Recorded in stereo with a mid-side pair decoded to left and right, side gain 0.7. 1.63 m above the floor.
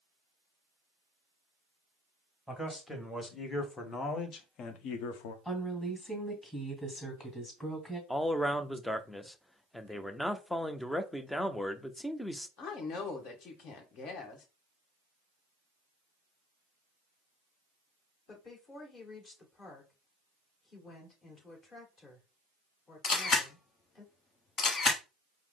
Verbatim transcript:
Augustine was eager for knowledge and eager for... On releasing the key, the circuit is broken. All around was darkness, and they were not falling directly downward, but seemed to be... I know that you can't guess. But before he reached the park, he went into a tractor, or town, and...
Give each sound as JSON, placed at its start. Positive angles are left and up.
{"t": 2.5, "sound": "a man speaking", "azimuth_deg": 10, "distance_m": 1.9}
{"t": 5.5, "sound": "a woman speaking", "azimuth_deg": 15, "distance_m": 2.0}
{"t": 8.1, "sound": "a man speaking", "azimuth_deg": 10, "distance_m": 0.6}
{"t": 12.6, "sound": "a woman speaking", "azimuth_deg": 45, "distance_m": 1.3}
{"t": 18.3, "sound": "a woman speaking", "azimuth_deg": 30, "distance_m": 1.9}
{"t": 23.0, "sound": "a camera shutter", "azimuth_deg": 40, "distance_m": 1.0}